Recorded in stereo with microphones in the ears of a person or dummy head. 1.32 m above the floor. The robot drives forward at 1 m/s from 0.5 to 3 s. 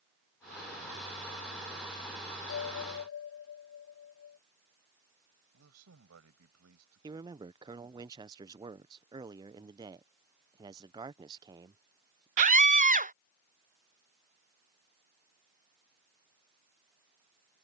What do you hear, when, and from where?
2.5 s a bell: 75° left (ahead or behind); by 4.4 s 60° left (ahead or behind)
5.5 s a man speaking: 85° right
7.0 s a man speaking: 30° right (ahead or behind)
12.4 s a scream: 50° right (ahead or behind)